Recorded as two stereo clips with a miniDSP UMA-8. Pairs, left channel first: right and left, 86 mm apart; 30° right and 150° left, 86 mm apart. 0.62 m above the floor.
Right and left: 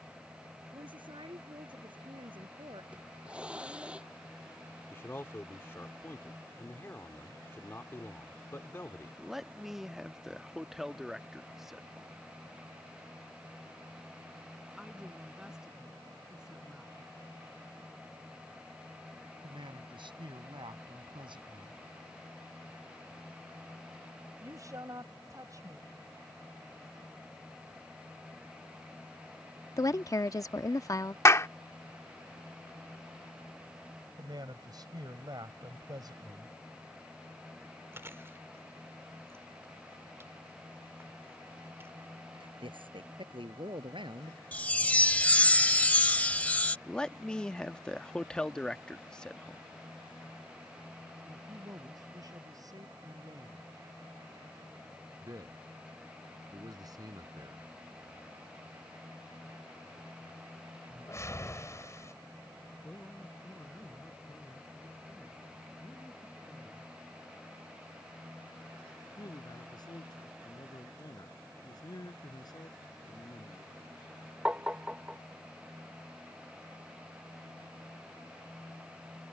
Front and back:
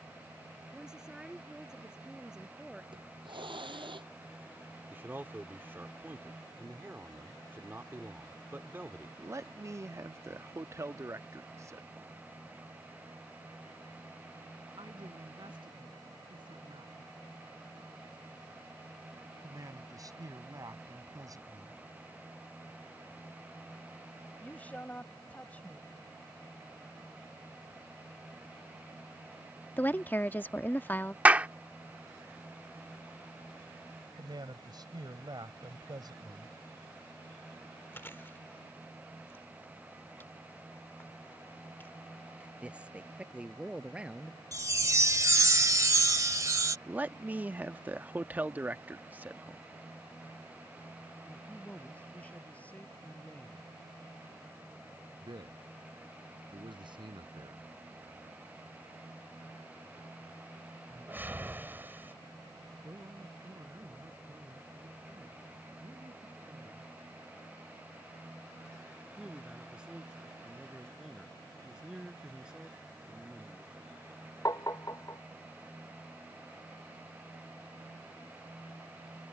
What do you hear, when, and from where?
0.7 s a woman speaking: 70° left
2.9 s a hiss: 165° left
4.9 s a man speaking: 150° right
9.2 s a man speaking: 175° left
14.8 s a woman speaking: 170° left
19.4 s a man speaking: 105° left
24.4 s a woman speaking: 45° left
29.8 s a woman speaking: 85° right
31.2 s a clap: 140° right
34.2 s a man speaking: 120° left
37.9 s chewing: 30° left
42.4 s a man speaking: 75° left
44.5 s a chime: 160° right
46.9 s a man speaking: 160° right
51.2 s a man speaking: 45° left
55.2 s a man speaking: 130° left
60.9 s a whoosh: 145° right
62.8 s a man speaking: 155° right
69.2 s a man speaking: 130° right
74.5 s tapping: 15° left